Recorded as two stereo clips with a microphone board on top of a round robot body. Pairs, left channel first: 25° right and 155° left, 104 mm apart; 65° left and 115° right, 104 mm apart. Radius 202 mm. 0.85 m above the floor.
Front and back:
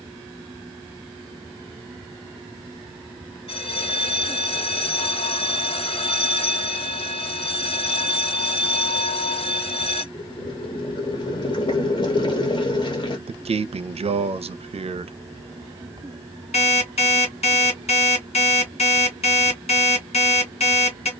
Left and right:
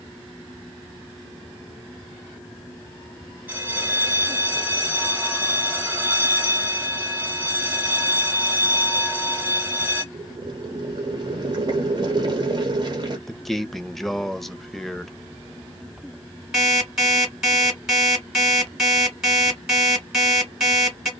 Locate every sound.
3.5 s a bell: 40° right, 1.1 m
10.1 s boiling: 65° right, 0.6 m
13.3 s a man speaking: 155° left, 0.6 m
16.5 s an alarm clock: 25° right, 1.6 m